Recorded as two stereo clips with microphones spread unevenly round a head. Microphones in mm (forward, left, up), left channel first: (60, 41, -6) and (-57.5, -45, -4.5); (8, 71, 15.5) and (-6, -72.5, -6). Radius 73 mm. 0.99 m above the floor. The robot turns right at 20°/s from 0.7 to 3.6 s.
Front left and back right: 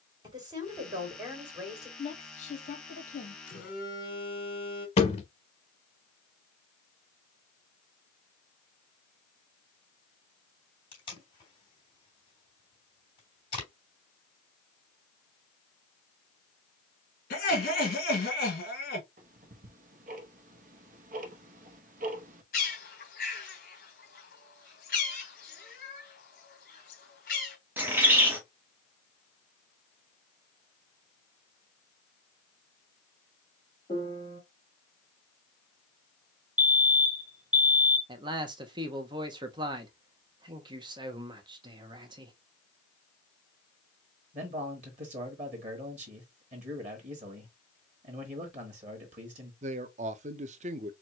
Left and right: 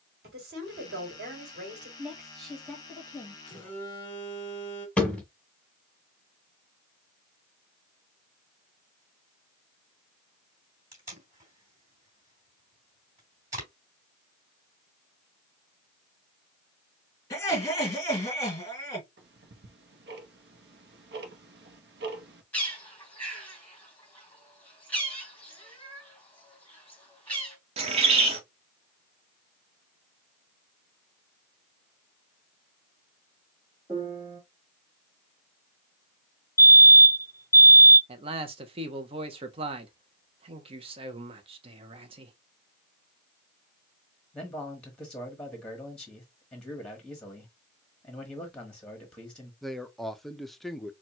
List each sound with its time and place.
0.2 s a woman speaking: 80° right, 2.5 m; by 1.9 s 55° right, 2.5 m
2.0 s a woman speaking: 15° right, 1.3 m; by 3.4 s 10° left, 1.3 m
3.5 s a phone buzzing: 10° left, 2.5 m
5.0 s a thud: 15° left, 1.1 m
10.9 s tape being pulled: 20° right, 2.5 m
17.3 s laughter: 15° left, 2.5 m
19.2 s ticking: 110° right, 0.8 m
22.5 s a bird: 10° left, 2.5 m
27.8 s a bird: 70° right, 1.2 m
33.9 s a piano: 25° right, 3 m
36.6 s a fire alarm: 155° left, 1.1 m
38.1 s a man speaking: 95° right, 0.7 m
44.3 s a man speaking: 170° left, 1.2 m
49.6 s a man speaking: straight behind, 0.5 m